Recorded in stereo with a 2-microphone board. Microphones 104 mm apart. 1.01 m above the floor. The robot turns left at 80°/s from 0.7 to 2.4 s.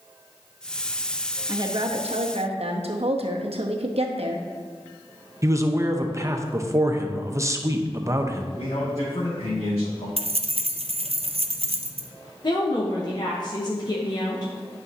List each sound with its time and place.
1.5 s a woman speaking: 35° right, 0.9 m; by 4.5 s 105° right, 0.9 m
5.4 s a man speaking: 30° right (ahead or behind), 0.7 m
8.6 s a man speaking: 70° left (ahead or behind), 2.0 m
10.2 s keys jangling: 70° right (ahead or behind), 0.5 m
12.4 s a woman speaking: 45° left (ahead or behind), 0.9 m